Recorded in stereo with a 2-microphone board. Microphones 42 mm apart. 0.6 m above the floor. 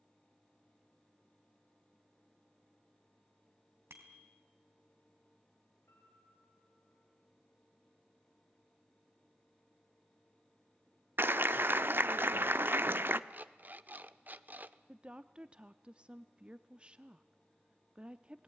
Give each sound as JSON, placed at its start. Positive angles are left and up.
{"t": 3.9, "sound": "a bicycle bell", "side_deg": -85, "distance_m": 3.0}
{"t": 5.9, "sound": "a piano", "side_deg": 85, "distance_m": 9.5}
{"t": 11.2, "sound": "a clap", "side_deg": -60, "distance_m": 0.7}
{"t": 13.3, "sound": "an alarm clock", "side_deg": -45, "distance_m": 0.7}
{"t": 14.9, "sound": "a woman speaking", "side_deg": -25, "distance_m": 0.6}